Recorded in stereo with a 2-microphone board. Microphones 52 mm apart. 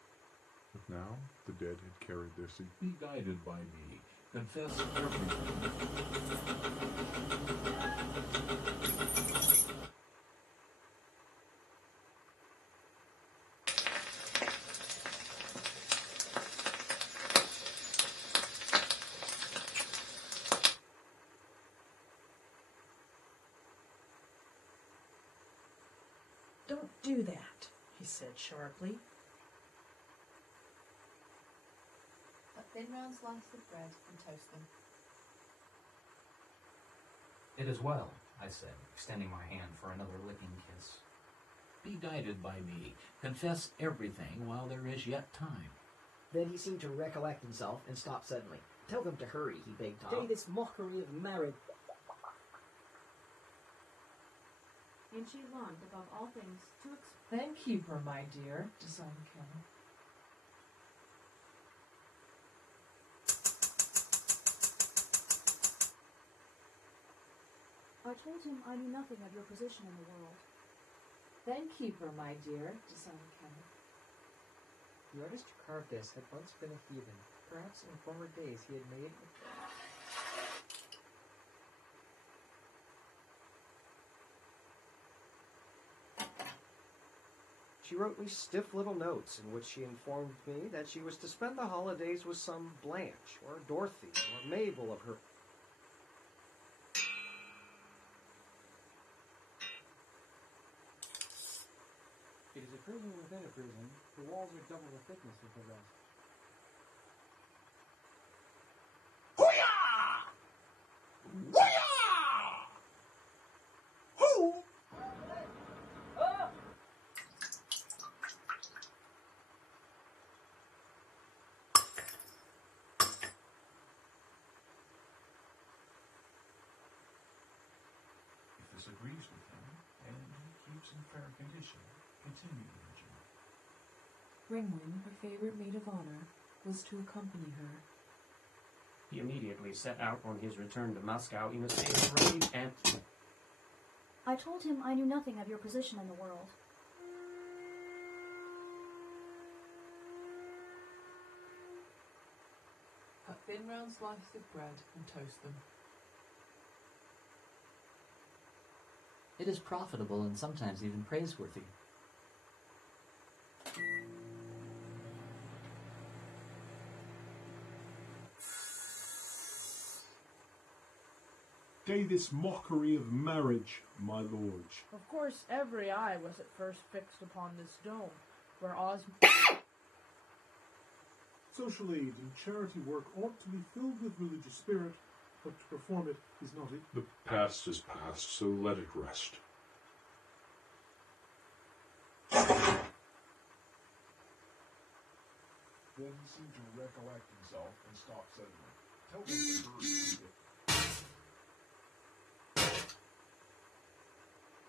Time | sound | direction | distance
0.7 | a man speaking | 20° left (ahead or behind) | 0.5 m
2.8 | a man speaking | 70° right (ahead or behind) | 1.3 m
4.7 | ticking | 30° right (ahead or behind) | 0.7 m
8.9 | keys jangling | 45° left (ahead or behind) | 0.6 m
13.7 | frying | 15° right (ahead or behind) | 0.7 m
19.8 | a finger snap | 35° right (ahead or behind) | 1.5 m
26.7 | a woman speaking | 15° left (ahead or behind) | 1.0 m
32.5 | a woman speaking | 80° right | 1.6 m
37.6 | a man speaking | 45° right (ahead or behind) | 2 m
41.8 | a man speaking | centre (ahead or behind) | 0.9 m
46.3 | a man speaking | 20° left (ahead or behind) | 0.7 m
50.1 | a man speaking | 70° right (ahead or behind) | 1.1 m
51.7 | a pop | 40° right (ahead or behind) | 1.7 m
55.1 | a woman speaking | 45° right (ahead or behind) | 1.5 m
57.3 | a woman speaking | 30° right (ahead or behind) | 1.4 m
63.3 | scissors | 65° right (ahead or behind) | 1.0 m
68.0 | a woman speaking | 70° right (ahead or behind) | 1.3 m
71.5 | a woman speaking | 55° right (ahead or behind) | 1.6 m
75.1 | a man speaking | 60° right (ahead or behind) | 1.4 m
79.3 | a toilet flushing | 10° left (ahead or behind) | 1.2 m
80.7 | crushing | 20° left (ahead or behind) | 0.9 m
86.2 | a drawer | 70° right (ahead or behind) | 1.2 m
87.8 | a man speaking | 20° left (ahead or behind) | 0.6 m
94.2 | a bell | 20° left (ahead or behind) | 1.4 m
101.0 | tape being pulled | 40° left (ahead or behind) | 0.6 m
102.5 | a man speaking | 25° right (ahead or behind) | 0.7 m
109.4 | a shout | 45° left (ahead or behind) | 0.7 m
114.9 | a shout | 20° right (ahead or behind) | 1.1 m
117.2 | dripping | 20° right (ahead or behind) | 0.9 m
121.8 | breaking glass | 15° left (ahead or behind) | 0.6 m
128.6 | a man speaking | 50° right (ahead or behind) | 2.0 m
134.5 | a woman speaking | 35° right (ahead or behind) | 0.9 m
139.1 | a man speaking | 20° left (ahead or behind) | 1.0 m
141.7 | tape being pulled | 45° right (ahead or behind) | 1.0 m
144.3 | a woman speaking | 35° right (ahead or behind) | 0.8 m
146.9 | a flute | 60° right (ahead or behind) | 1.2 m
153.2 | a woman speaking | 40° right (ahead or behind) | 2 m
159.4 | a man speaking | 5° right (ahead or behind) | 0.8 m
163.6 | a microwave | 20° right (ahead or behind) | 0.7 m
168.4 | sawing | 60° right (ahead or behind) | 0.7 m
171.9 | a man speaking | 30° left (ahead or behind) | 1.0 m
174.9 | a woman speaking | 30° right (ahead or behind) | 0.6 m
179.2 | a drill | 20° left (ahead or behind) | 0.6 m
181.5 | a man speaking | 55° right (ahead or behind) | 1.3 m
186.9 | a man speaking | 10° left (ahead or behind) | 0.8 m
192.3 | tearing paper | 55° right (ahead or behind) | 1.3 m
195.9 | a man speaking | 40° right (ahead or behind) | 1.8 m
199.3 | a phone buzzing | 25° right (ahead or behind) | 1.1 m
200.7 | a rattle | 5° right (ahead or behind) | 1.3 m